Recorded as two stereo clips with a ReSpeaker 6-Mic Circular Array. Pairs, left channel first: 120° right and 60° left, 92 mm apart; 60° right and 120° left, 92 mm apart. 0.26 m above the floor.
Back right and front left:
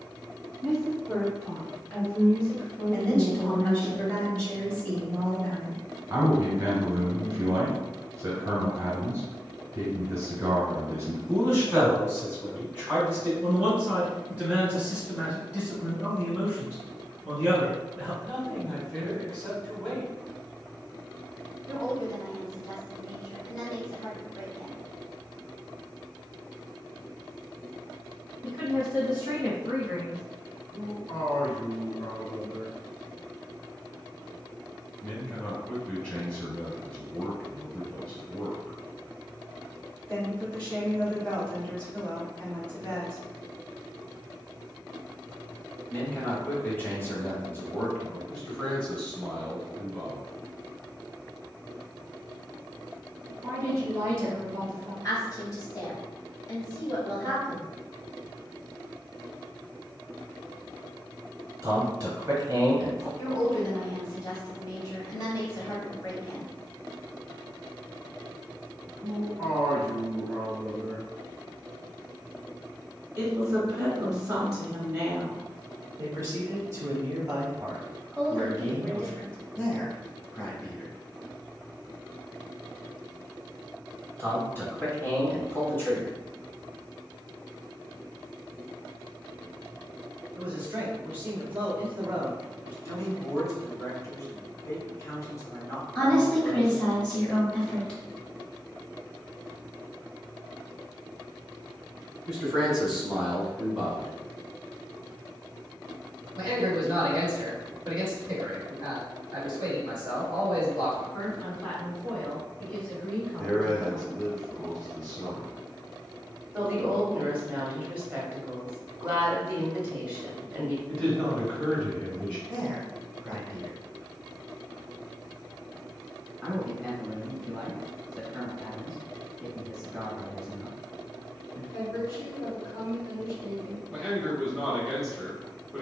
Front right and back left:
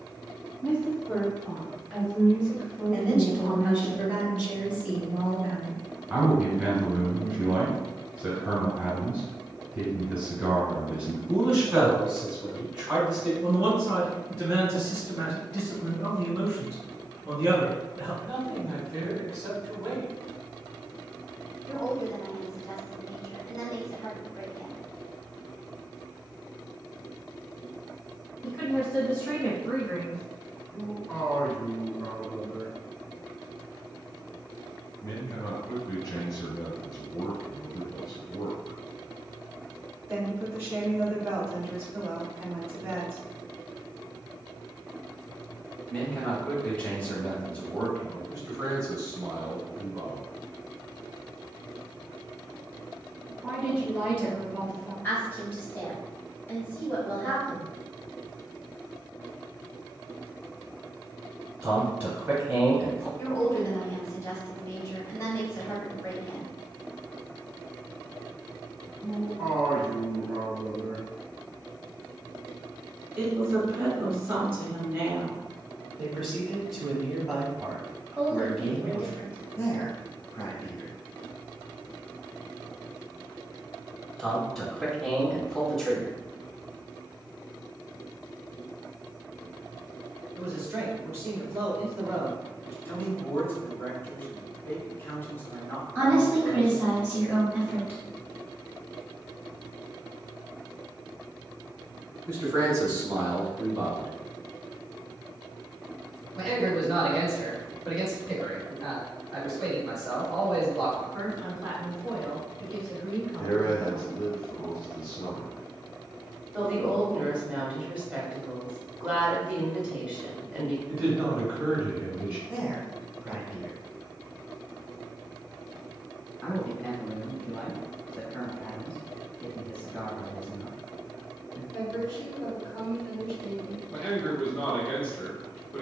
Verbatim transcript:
And then she told him how she'd forgotten Cher's seat and all about it. I will get pantaloon, if you like, said Colonel Adams, taking his cigar from Dizzy. Foolish fellows, says Willie, tried to state on the one side it demands a systematic discipline of the emotions. On the other, now nothing, I fear, except to wait. You're older than I am as a test of nature, and that makes it harder to break in. You couldn't have stood the strain of three rings. Who are you, our brother? Men cannot quickly change their methods of work in other place of work. Then he put the chamois leather belt under his pillow and went to bed. Men cannot quickly change their methods of work. Mister Francis smiled and bowed. Why did you lie to her about the phone? Ask him to stand and see what will happen. Tom took quick aim and... You're older than I am, suggested the Major, and that makes it harder to break in. Who are you, our brother? It was a peddler sent to him now. They proceeded to a nearby park, oh, where Gabriel... There, cried Peter. Tom took quick aim and pulled the trigger. It was a string which seemed to flow into the road. Stony boards of the directors and big accountants are not... Honestly criticize your own effort. Mister Francis smiled and bowed. My anger was not against her, but against Pickering. Uh, I persuaded myself, always block burnt on platinum foil. It gives a green color. Vera had to live for most of the summer. Though the old nurse mounted her spectacles, glad of the invitation, and be- It did not occur to him that she- There, cried Peter. I will get pantaloon, if you like, said Colonel Adams, taking his cigar out of his mouth. By virtue of a common understanding. My anger was not against her,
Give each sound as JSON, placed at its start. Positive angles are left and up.
{"t": 0.6, "sound": "a woman speaking", "azimuth_deg": -20, "distance_m": 1.0}
{"t": 2.9, "sound": "a woman speaking", "azimuth_deg": 180, "distance_m": 1.2}
{"t": 6.1, "sound": "a man speaking", "azimuth_deg": 60, "distance_m": 1.3}
{"t": 11.3, "sound": "a man speaking", "azimuth_deg": -170, "distance_m": 1.9}
{"t": 13.4, "sound": "a man speaking", "azimuth_deg": 130, "distance_m": 1.7}
{"t": 18.2, "sound": "a man speaking", "azimuth_deg": 170, "distance_m": 1.7}
{"t": 21.7, "sound": "a woman speaking", "azimuth_deg": -95, "distance_m": 1.4}
{"t": 28.4, "sound": "a woman speaking", "azimuth_deg": -115, "distance_m": 1.6}
{"t": 30.7, "sound": "a man speaking", "azimuth_deg": -140, "distance_m": 1.7}
{"t": 35.0, "sound": "a man speaking", "azimuth_deg": -50, "distance_m": 1.5}
{"t": 40.1, "sound": "a woman speaking", "azimuth_deg": 170, "distance_m": 1.7}
{"t": 45.9, "sound": "a man speaking", "azimuth_deg": -110, "distance_m": 1.0}
{"t": 48.3, "sound": "a man speaking", "azimuth_deg": 165, "distance_m": 1.8}
{"t": 53.3, "sound": "a woman speaking", "azimuth_deg": 55, "distance_m": 1.3}
{"t": 55.0, "sound": "a woman speaking", "azimuth_deg": -115, "distance_m": 1.5}
{"t": 61.6, "sound": "a man speaking", "azimuth_deg": 70, "distance_m": 1.1}
{"t": 63.2, "sound": "a woman speaking", "azimuth_deg": -105, "distance_m": 1.3}
{"t": 69.0, "sound": "a man speaking", "azimuth_deg": -170, "distance_m": 1.1}
{"t": 73.2, "sound": "a woman speaking", "azimuth_deg": 125, "distance_m": 1.1}
{"t": 76.0, "sound": "a man speaking", "azimuth_deg": 50, "distance_m": 1.0}
{"t": 78.1, "sound": "a woman speaking", "azimuth_deg": 180, "distance_m": 1.0}
{"t": 79.6, "sound": "a man speaking", "azimuth_deg": -65, "distance_m": 1.8}
{"t": 84.2, "sound": "a man speaking", "azimuth_deg": -140, "distance_m": 1.1}
{"t": 90.4, "sound": "a man speaking", "azimuth_deg": 100, "distance_m": 1.0}
{"t": 92.8, "sound": "a man speaking", "azimuth_deg": -110, "distance_m": 1.1}
{"t": 96.0, "sound": "a woman speaking", "azimuth_deg": 170, "distance_m": 1.5}
{"t": 102.3, "sound": "a man speaking", "azimuth_deg": 145, "distance_m": 1.3}
{"t": 106.3, "sound": "a man speaking", "azimuth_deg": -155, "distance_m": 1.6}
{"t": 111.1, "sound": "a woman speaking", "azimuth_deg": 170, "distance_m": 1.8}
{"t": 113.4, "sound": "a man speaking", "azimuth_deg": -60, "distance_m": 1.3}
{"t": 116.5, "sound": "a woman speaking", "azimuth_deg": 85, "distance_m": 0.9}
{"t": 120.9, "sound": "a man speaking", "azimuth_deg": 180, "distance_m": 1.9}
{"t": 122.5, "sound": "a man speaking", "azimuth_deg": 75, "distance_m": 1.4}
{"t": 126.4, "sound": "a man speaking", "azimuth_deg": -15, "distance_m": 1.0}
{"t": 131.7, "sound": "a woman speaking", "azimuth_deg": -135, "distance_m": 1.9}
{"t": 133.9, "sound": "a man speaking", "azimuth_deg": -25, "distance_m": 0.9}